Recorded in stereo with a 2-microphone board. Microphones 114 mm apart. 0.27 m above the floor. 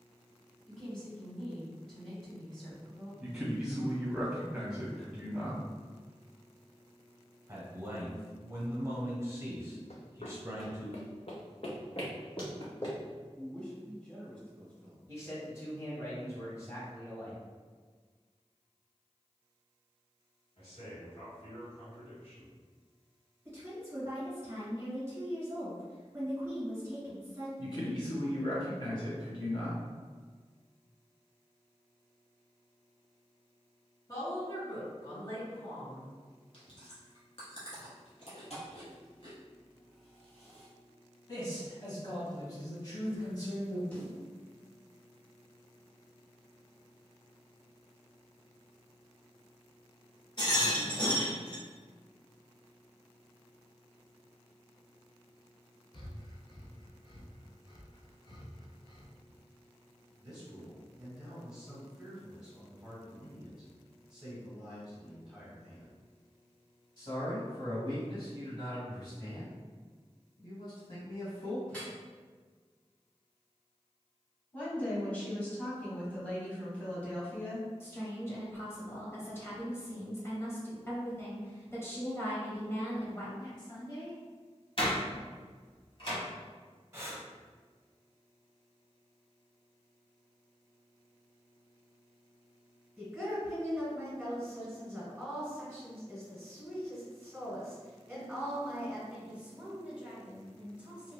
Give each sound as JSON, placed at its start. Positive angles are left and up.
{"t": 0.7, "sound": "a woman speaking", "side_deg": 10, "distance_m": 1.8}
{"t": 3.2, "sound": "a man speaking", "side_deg": -5, "distance_m": 1.3}
{"t": 7.5, "sound": "a man speaking", "side_deg": -25, "distance_m": 1.0}
{"t": 9.9, "sound": "running footsteps", "side_deg": 65, "distance_m": 0.6}
{"t": 13.3, "sound": "a man speaking", "side_deg": 10, "distance_m": 1.1}
{"t": 15.1, "sound": "a man speaking", "side_deg": 25, "distance_m": 1.3}
{"t": 20.6, "sound": "a man speaking", "side_deg": 55, "distance_m": 2.0}
{"t": 23.4, "sound": "a woman speaking", "side_deg": -25, "distance_m": 1.4}
{"t": 27.6, "sound": "a man speaking", "side_deg": 40, "distance_m": 1.3}
{"t": 34.1, "sound": "a woman speaking", "side_deg": 30, "distance_m": 1.8}
{"t": 36.5, "sound": "chewing", "side_deg": 50, "distance_m": 1.3}
{"t": 38.5, "sound": "a thud", "side_deg": 65, "distance_m": 1.4}
{"t": 41.3, "sound": "a man speaking", "side_deg": 35, "distance_m": 1.6}
{"t": 43.9, "sound": "a snare drum", "side_deg": 15, "distance_m": 1.5}
{"t": 50.4, "sound": "a rattle", "side_deg": 45, "distance_m": 1.8}
{"t": 55.9, "sound": "breathing", "side_deg": 45, "distance_m": 0.7}
{"t": 60.2, "sound": "a man speaking", "side_deg": -5, "distance_m": 1.5}
{"t": 67.0, "sound": "a man speaking", "side_deg": 40, "distance_m": 1.6}
{"t": 71.7, "sound": "dripping", "side_deg": 10, "distance_m": 1.7}
{"t": 74.5, "sound": "a woman speaking", "side_deg": 15, "distance_m": 1.3}
{"t": 77.8, "sound": "a woman speaking", "side_deg": 20, "distance_m": 0.9}
{"t": 83.4, "sound": "a woman speaking", "side_deg": 45, "distance_m": 1.8}
{"t": 84.8, "sound": "a door slam", "side_deg": 50, "distance_m": 1.3}
{"t": 86.9, "sound": "breathing", "side_deg": -25, "distance_m": 1.0}
{"t": 93.0, "sound": "a woman speaking", "side_deg": 0, "distance_m": 1.8}
{"t": 99.1, "sound": "a woman speaking", "side_deg": -10, "distance_m": 1.1}